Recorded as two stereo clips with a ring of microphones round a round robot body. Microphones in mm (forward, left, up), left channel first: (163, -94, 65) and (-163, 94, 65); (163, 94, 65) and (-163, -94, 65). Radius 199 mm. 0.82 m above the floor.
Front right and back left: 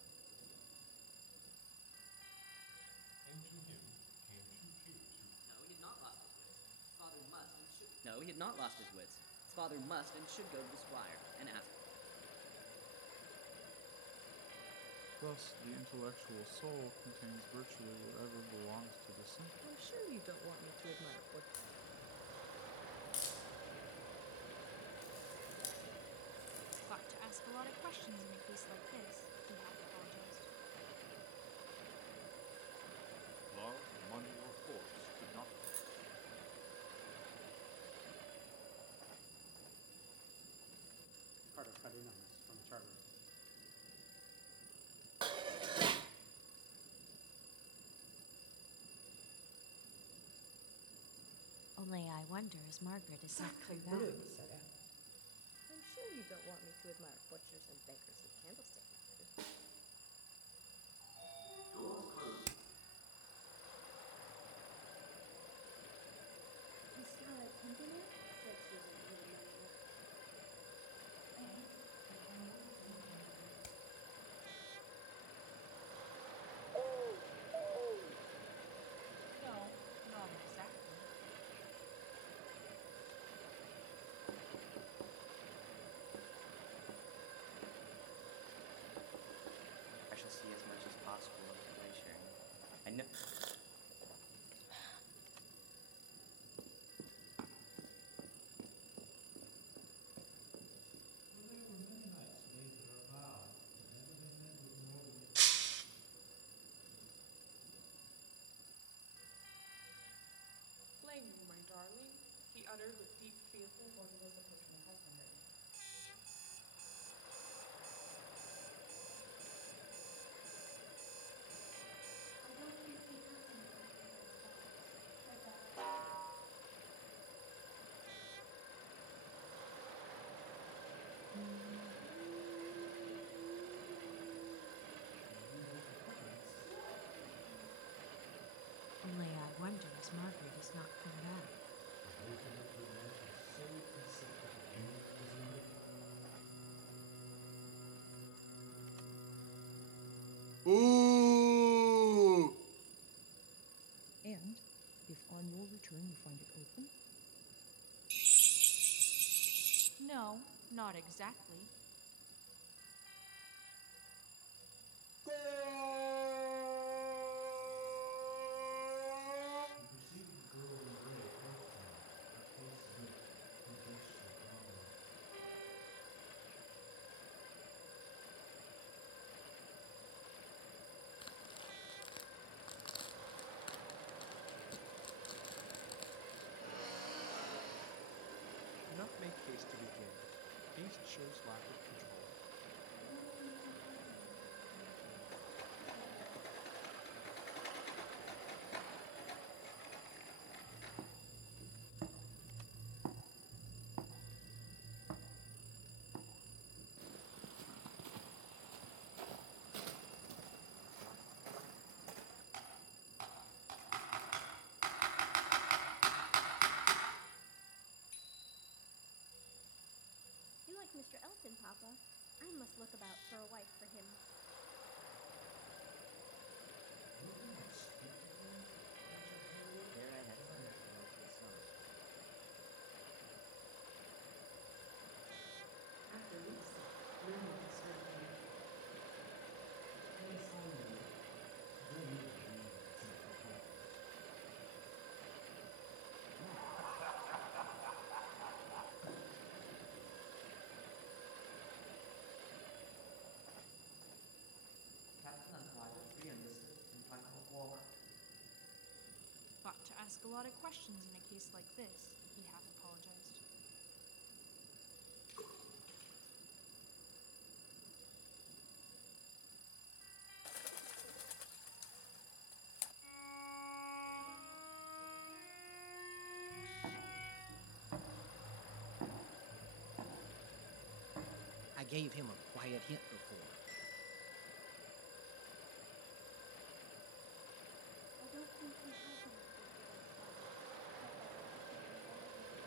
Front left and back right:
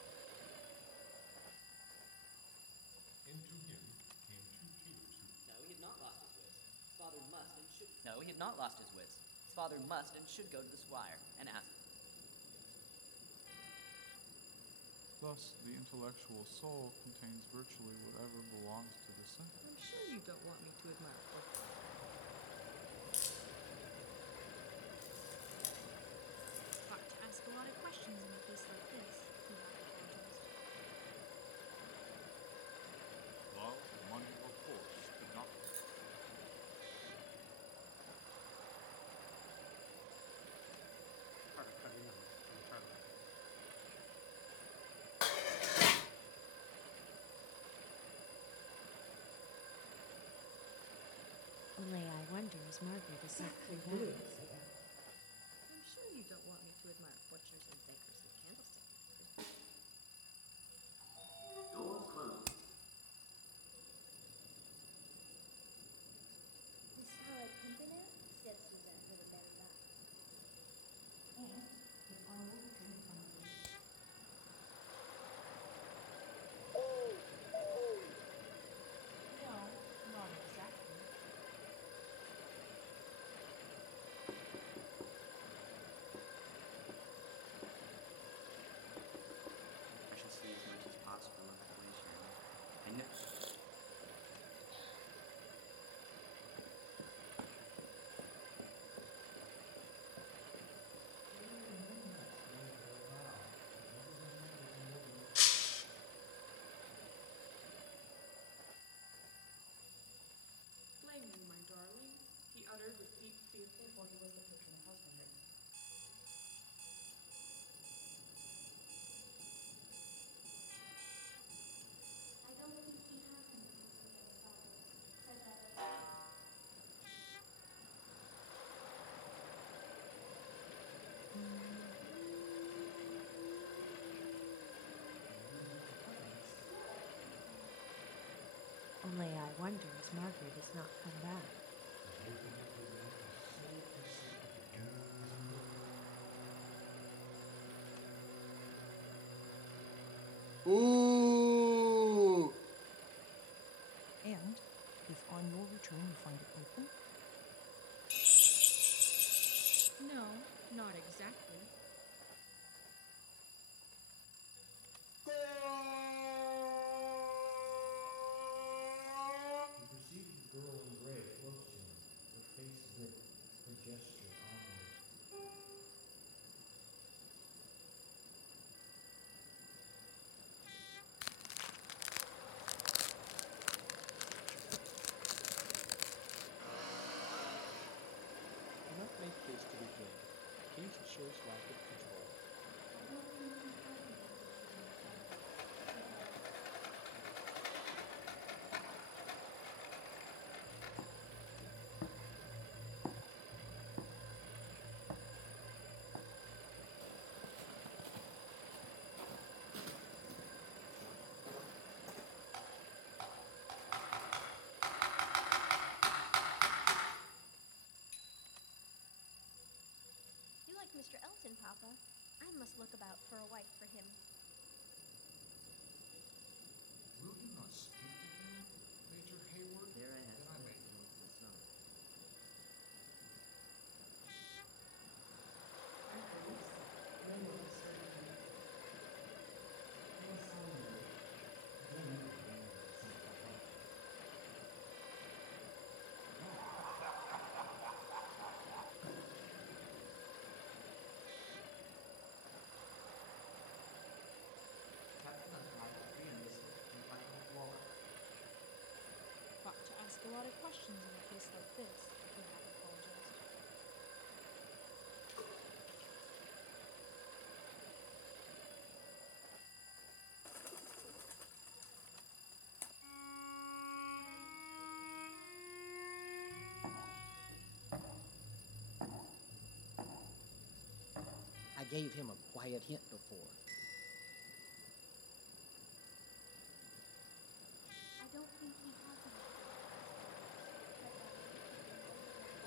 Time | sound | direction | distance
3.2 | a man speaking | 35° right | 3.5 m
5.5 | a man speaking | 80° right | 3 m
8.0 | a man speaking | 145° right | 1.3 m
15.2 | a man speaking | 165° right | 0.9 m
19.6 | a woman speaking | 170° right | 1.1 m
21.5 | a crack | 40° right | 4.5 m
26.9 | a woman speaking | 170° left | 1.0 m
33.5 | a man speaking | 60° left | 1.2 m
35.6 | a bicycle bell | 175° left | 4 m
41.5 | a man speaking | 75° left | 2.5 m
45.2 | dishes clattering | 70° left | 0.5 m
51.8 | a woman speaking | 40° right | 0.6 m
53.3 | a woman speaking | 140° left | 3 m
55.7 | a woman speaking | 110° right | 1.3 m
59.4 | a snare drum | 175° right | 3.5 m
61.0 | a sliding door | 55° right | 8 m
62.5 | hammering | 150° right | 1.4 m
66.9 | a woman speaking | 150° right | 1.6 m
71.4 | a woman speaking | 50° right | 8 m
73.6 | hammering | 45° right | 2.5 m
76.7 | a bird | 75° left | 0.6 m
79.3 | a woman speaking | 135° left | 4 m
84.3 | knocking | 125° left | 1.1 m
90.1 | a man speaking | 165° left | 2.5 m
93.1 | a gasp | 135° left | 1.4 m
96.6 | running footsteps | 165° right | 1.2 m
101.3 | a man speaking | 70° right | 9 m
105.3 | breaking glass | 90° left | 1.2 m
111.0 | a woman speaking | 150° left | 3 m
113.8 | a woman speaking | 10° right | 3.5 m
115.7 | an alarm clock | 160° right | 3.5 m
122.4 | a woman speaking | 120° right | 9.5 m
125.8 | a snare drum | 115° right | 9 m
131.3 | singing | 80° left | 1.4 m
135.3 | a man speaking | 5° right | 8 m
136.7 | a child speaking | 110° right | 7.5 m
139.0 | a woman speaking | 65° right | 1.0 m
142.0 | a man speaking | 115° right | 6 m
144.7 | singing | 15° left | 4.5 m
150.7 | a shout | 140° left | 0.6 m
154.2 | a woman speaking | 30° left | 0.5 m
158.1 | a drill | 85° left | 0.6 m
160.0 | a woman speaking | 155° left | 1.3 m
165.2 | a shout | 70° left | 2 m
169.8 | a man speaking | 80° right | 5 m
175.3 | a piano | 80° right | 8 m
181.2 | tearing paper | 50° left | 0.5 m
186.6 | a drill | 100° right | 7.5 m
188.9 | a man speaking | 140° left | 1.3 m
192.9 | a woman speaking | 65° right | 10 m
195.3 | a rattle | 35° left | 5.5 m
200.7 | footsteps | 70° left | 1.9 m
207.0 | footsteps | 145° right | 2.5 m
212.5 | typing on a keyboard | 140° right | 6 m
218.1 | a bicycle bell | 20° right | 3 m
220.7 | a woman speaking | 55° left | 1.3 m
227.1 | a man speaking | 15° right | 3.5 m
229.9 | a man speaking | 160° left | 1.5 m
236.1 | a woman speaking | 155° right | 4 m
240.2 | a man speaking | 110° right | 7.5 m
246.4 | laughter | 170° right | 0.6 m
249.0 | a sliding door | 30° right | 5 m
255.2 | a man speaking | 15° right | 8 m
259.6 | a woman speaking | 105° left | 1.2 m
265.3 | a splash | 15° left | 8 m
270.4 | a bird | 55° right | 0.5 m
273.0 | a violin | 15° right | 7.5 m
276.5 | footsteps | straight behind | 6 m
281.8 | a man speaking | 110° left | 0.8 m
283.7 | a bell | 100° right | 8.5 m
288.2 | a woman speaking | 70° left | 2.5 m